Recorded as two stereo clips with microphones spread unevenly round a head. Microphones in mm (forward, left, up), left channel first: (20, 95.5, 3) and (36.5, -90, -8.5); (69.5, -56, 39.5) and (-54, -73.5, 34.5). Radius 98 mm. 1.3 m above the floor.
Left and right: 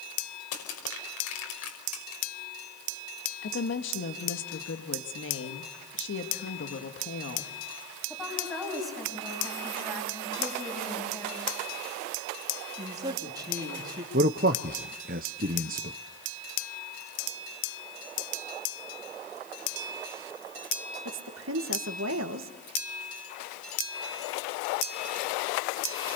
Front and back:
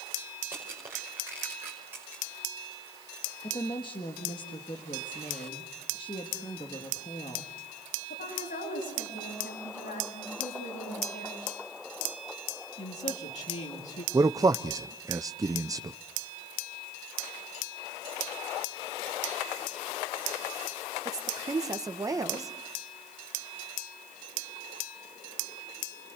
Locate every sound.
0.5 s crushing: 110° left, 6 m
3.4 s a woman speaking: 75° left, 1.8 m
8.1 s a woman speaking: 5° left, 9.5 m
12.8 s a man speaking: 15° right, 3 m
14.1 s a man speaking: 115° right, 0.8 m
21.1 s a woman speaking: 110° right, 1.5 m